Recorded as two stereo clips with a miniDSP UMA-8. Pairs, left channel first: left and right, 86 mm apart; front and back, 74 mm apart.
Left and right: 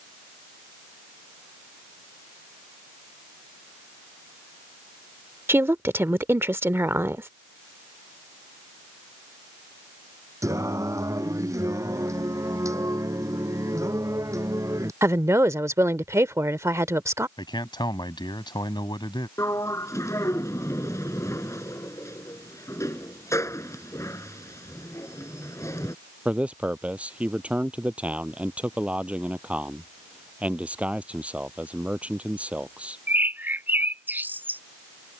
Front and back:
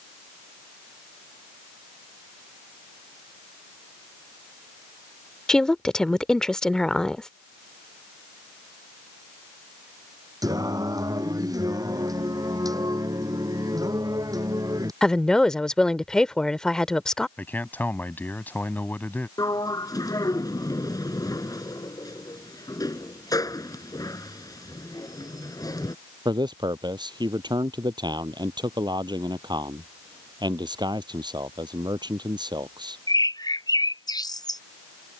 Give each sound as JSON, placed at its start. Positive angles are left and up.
{"t": 5.5, "sound": "a woman speaking", "azimuth_deg": -70}
{"t": 10.4, "sound": "singing", "azimuth_deg": -145}
{"t": 15.0, "sound": "a woman speaking", "azimuth_deg": -75}
{"t": 17.4, "sound": "a man speaking", "azimuth_deg": 65}
{"t": 19.4, "sound": "a sliding door", "azimuth_deg": 35}
{"t": 26.2, "sound": "a man speaking", "azimuth_deg": -165}
{"t": 33.1, "sound": "a bird", "azimuth_deg": -20}